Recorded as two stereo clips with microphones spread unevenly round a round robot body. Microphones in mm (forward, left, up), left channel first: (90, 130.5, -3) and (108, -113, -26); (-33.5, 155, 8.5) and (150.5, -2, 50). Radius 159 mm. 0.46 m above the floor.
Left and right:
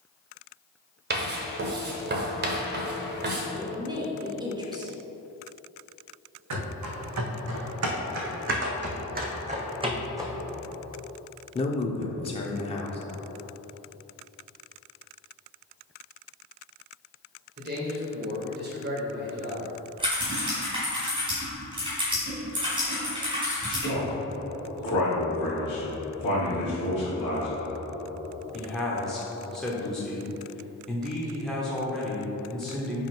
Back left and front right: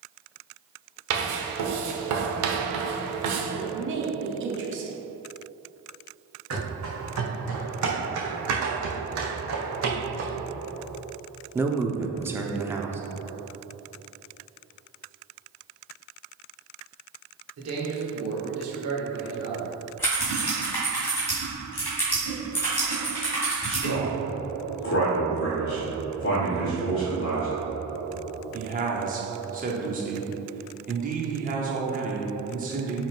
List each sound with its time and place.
1.1 s writing: 50° right, 1.1 m
3.5 s a woman speaking: 30° right, 1.0 m
6.5 s running footsteps: 85° right, 1.8 m; by 10.4 s 5° right, 1.6 m
11.6 s a man speaking: 50° left, 0.7 m
17.6 s a man speaking: 55° right, 1.5 m
20.0 s typing on a keyboard: 150° right, 1.7 m
23.7 s a man speaking: 135° left, 1.7 m
28.5 s a man speaking: straight ahead, 1.0 m